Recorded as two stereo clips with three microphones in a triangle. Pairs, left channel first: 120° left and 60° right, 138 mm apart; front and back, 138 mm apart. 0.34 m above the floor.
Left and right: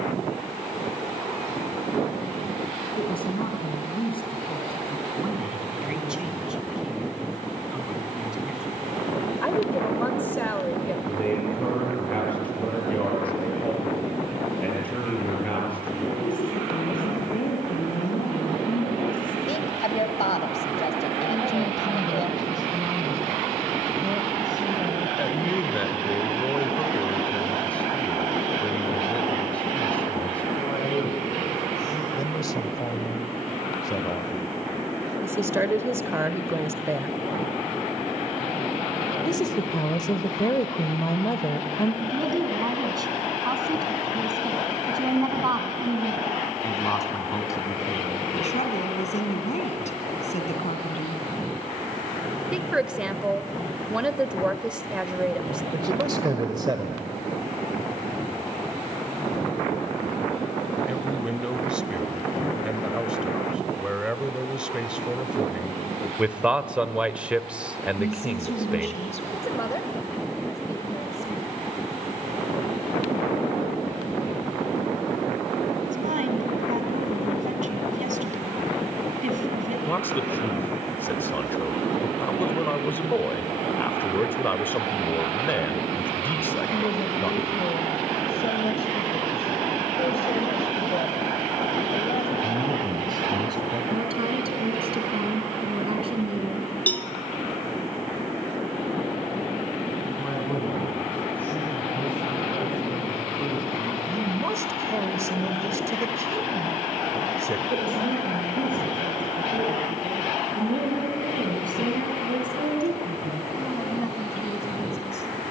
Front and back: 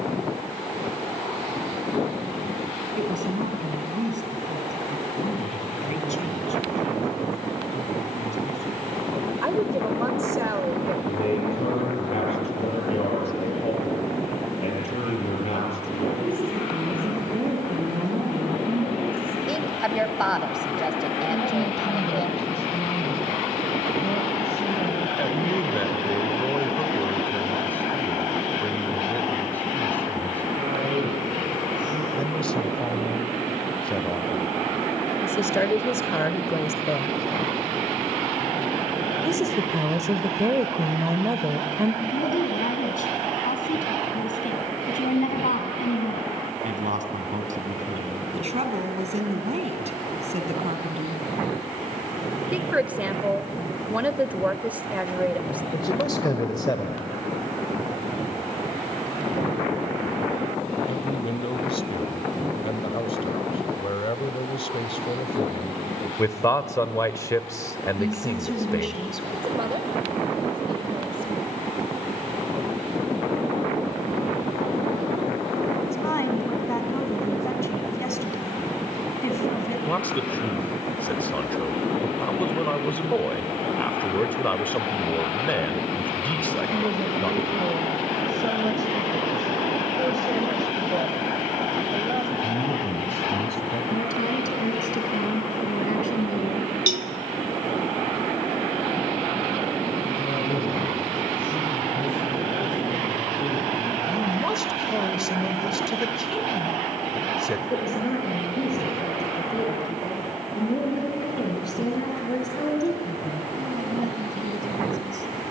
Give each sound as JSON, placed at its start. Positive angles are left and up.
{"t": 3.0, "sound": "a woman speaking", "azimuth_deg": 165, "distance_m": 3.0}
{"t": 5.2, "sound": "a man speaking", "azimuth_deg": 25, "distance_m": 4.0}
{"t": 9.4, "sound": "a woman speaking", "azimuth_deg": 175, "distance_m": 1.3}
{"t": 11.1, "sound": "a man speaking", "azimuth_deg": 40, "distance_m": 9.0}
{"t": 16.2, "sound": "a woman speaking", "azimuth_deg": 130, "distance_m": 7.0}
{"t": 19.5, "sound": "a woman speaking", "azimuth_deg": 100, "distance_m": 1.7}
{"t": 21.3, "sound": "a woman speaking", "azimuth_deg": -10, "distance_m": 1.9}
{"t": 25.2, "sound": "a man speaking", "azimuth_deg": 55, "distance_m": 1.3}
{"t": 30.6, "sound": "a man speaking", "azimuth_deg": 180, "distance_m": 10.0}
{"t": 32.1, "sound": "a man speaking", "azimuth_deg": 75, "distance_m": 1.3}
{"t": 35.2, "sound": "a woman speaking", "azimuth_deg": -30, "distance_m": 1.1}
{"t": 39.2, "sound": "a woman speaking", "azimuth_deg": 140, "distance_m": 1.0}
{"t": 42.0, "sound": "a woman speaking", "azimuth_deg": 0, "distance_m": 2.5}
{"t": 46.6, "sound": "a man speaking", "azimuth_deg": -175, "distance_m": 2.5}
{"t": 48.3, "sound": "a woman speaking", "azimuth_deg": 150, "distance_m": 3.0}
{"t": 52.5, "sound": "a woman speaking", "azimuth_deg": -125, "distance_m": 0.9}
{"t": 55.7, "sound": "a man speaking", "azimuth_deg": -30, "distance_m": 1.5}
{"t": 60.9, "sound": "a man speaking", "azimuth_deg": 20, "distance_m": 1.1}
{"t": 66.2, "sound": "a man speaking", "azimuth_deg": 5, "distance_m": 0.9}
{"t": 68.0, "sound": "a woman speaking", "azimuth_deg": 95, "distance_m": 2.0}
{"t": 69.3, "sound": "a woman speaking", "azimuth_deg": 170, "distance_m": 1.6}
{"t": 75.8, "sound": "a woman speaking", "azimuth_deg": -70, "distance_m": 3.0}
{"t": 79.9, "sound": "a man speaking", "azimuth_deg": 65, "distance_m": 1.3}
{"t": 86.7, "sound": "a woman speaking", "azimuth_deg": 130, "distance_m": 1.8}
{"t": 92.4, "sound": "a man speaking", "azimuth_deg": -10, "distance_m": 2.0}
{"t": 93.9, "sound": "a woman speaking", "azimuth_deg": -15, "distance_m": 4.0}
{"t": 96.9, "sound": "a cowbell", "azimuth_deg": -165, "distance_m": 0.9}
{"t": 100.2, "sound": "a man speaking", "azimuth_deg": 40, "distance_m": 4.0}
{"t": 104.1, "sound": "a man speaking", "azimuth_deg": -100, "distance_m": 1.4}
{"t": 107.7, "sound": "a woman speaking", "azimuth_deg": -60, "distance_m": 7.0}
{"t": 113.5, "sound": "a woman speaking", "azimuth_deg": -170, "distance_m": 3.0}